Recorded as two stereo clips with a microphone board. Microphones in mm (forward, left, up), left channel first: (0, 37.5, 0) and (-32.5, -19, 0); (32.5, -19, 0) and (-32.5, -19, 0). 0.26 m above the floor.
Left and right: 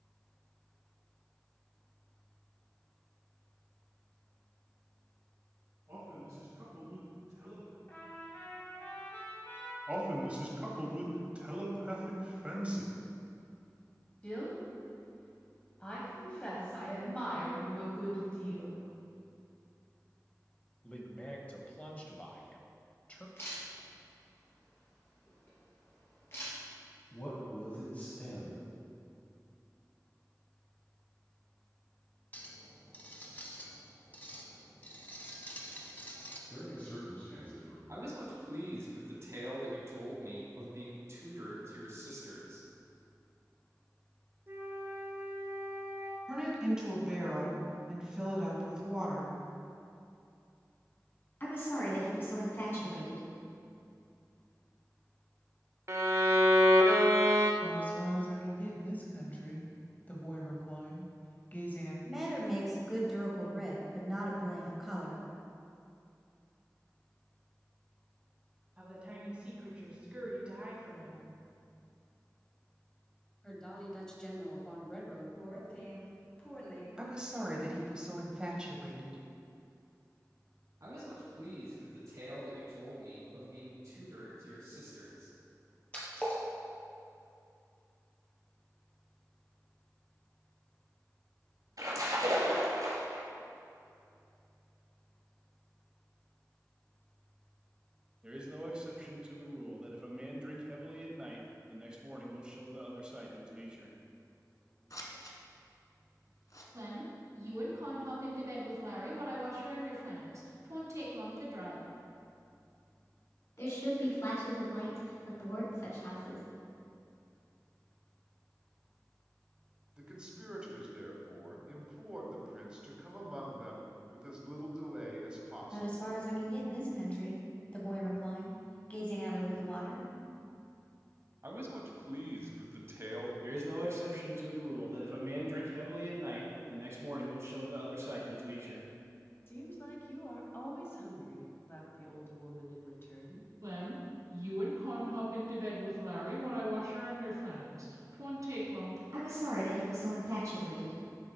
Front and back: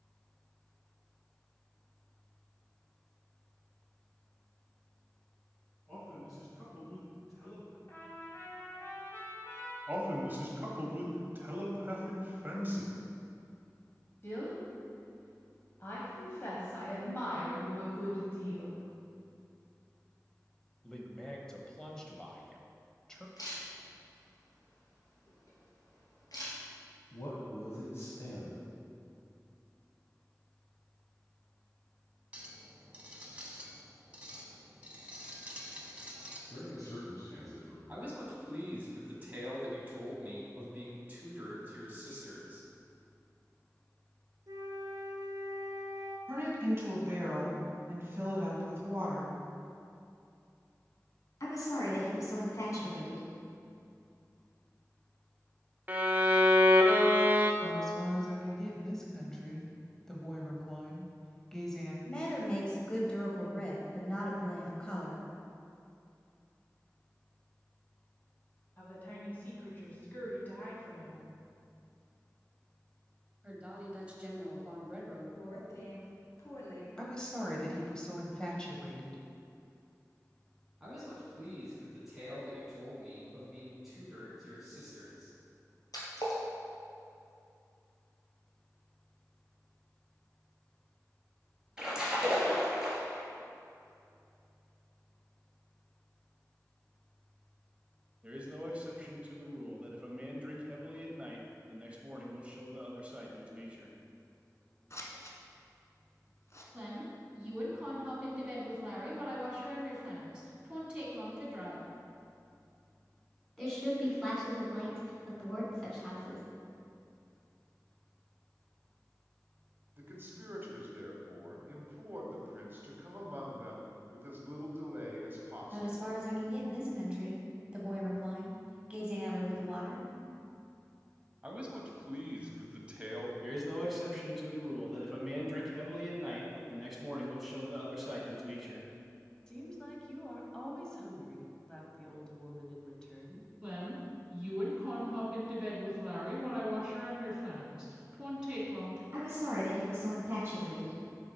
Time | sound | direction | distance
5.9 | a man speaking | 75° right | 2.5 m
7.9 | a trumpet | 25° left | 1.3 m
9.9 | a man speaking | 170° right | 1.2 m
14.2 | a woman speaking | 5° left | 1.2 m
20.8 | a man speaking | 65° left | 1.0 m
23.4 | a camera shutter | 10° left | 2.5 m
27.1 | a man speaking | 5° left | 1.2 m
32.3 | a clink | 115° left | 1.0 m
36.5 | a man speaking | 10° left | 1.7 m
37.9 | a man speaking | 125° right | 2 m
44.5 | a flute | 175° right | 0.8 m
46.3 | a woman speaking | 165° left | 1.8 m
51.4 | a woman speaking | 10° left | 2.5 m
55.9 | a violin | 130° right | 0.6 m
57.6 | a woman speaking | 75° left | 1.1 m
62.0 | a woman speaking | 40° right | 1.0 m
68.8 | a woman speaking | 50° right | 2 m
73.4 | a woman speaking | 130° left | 1.4 m
75.3 | a woman speaking | 5° right | 2.5 m
77.0 | a woman speaking | 55° right | 1.1 m
80.8 | a man speaking | 90° right | 1.9 m
85.9 | a splash | 10° right | 2 m
91.8 | a splash | 100° right | 2 m
98.2 | a man speaking | 165° right | 1.0 m
104.9 | scissors | 35° left | 0.9 m
106.7 | a woman speaking | 105° right | 2.5 m
113.6 | a woman speaking | 80° left | 2.5 m
120.0 | a man speaking | 175° left | 1.3 m
125.7 | a woman speaking | 115° left | 2.0 m
131.4 | a man speaking | 120° right | 1.1 m
133.4 | a man speaking | 90° right | 1.7 m
139.5 | a woman speaking | 70° left | 1.3 m
143.6 | a woman speaking | 105° right | 2.5 m
149.1 | a woman speaking | 140° right | 2 m